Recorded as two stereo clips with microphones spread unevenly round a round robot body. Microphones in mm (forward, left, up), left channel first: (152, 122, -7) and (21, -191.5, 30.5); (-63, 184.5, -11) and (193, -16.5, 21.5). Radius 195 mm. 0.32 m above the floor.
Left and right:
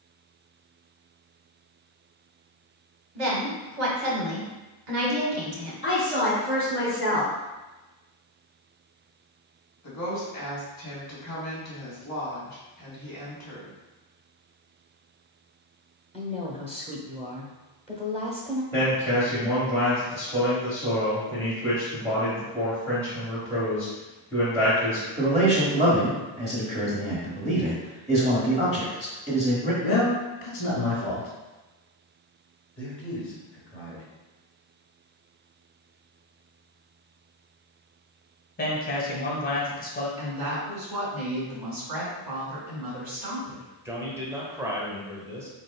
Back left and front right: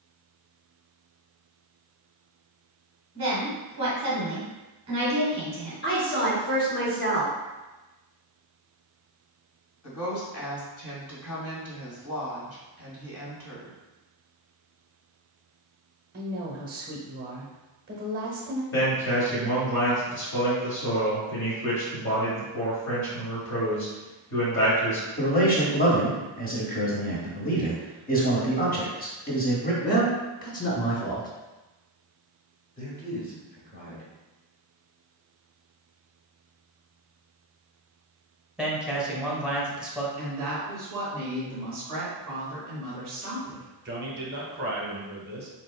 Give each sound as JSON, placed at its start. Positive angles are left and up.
{"t": 3.1, "sound": "a woman speaking", "azimuth_deg": -115, "distance_m": 1.8}
{"t": 5.8, "sound": "a woman speaking", "azimuth_deg": 165, "distance_m": 1.5}
{"t": 9.8, "sound": "a woman speaking", "azimuth_deg": 125, "distance_m": 1.9}
{"t": 16.1, "sound": "a woman speaking", "azimuth_deg": -55, "distance_m": 0.9}
{"t": 18.7, "sound": "a man speaking", "azimuth_deg": 165, "distance_m": 1.1}
{"t": 25.2, "sound": "a man speaking", "azimuth_deg": 175, "distance_m": 1.1}
{"t": 29.8, "sound": "a man speaking", "azimuth_deg": 85, "distance_m": 1.9}
{"t": 32.8, "sound": "a man speaking", "azimuth_deg": 140, "distance_m": 1.5}
{"t": 38.6, "sound": "a man speaking", "azimuth_deg": 55, "distance_m": 1.0}
{"t": 40.2, "sound": "a woman speaking", "azimuth_deg": -95, "distance_m": 1.9}
{"t": 43.9, "sound": "a man speaking", "azimuth_deg": -25, "distance_m": 0.9}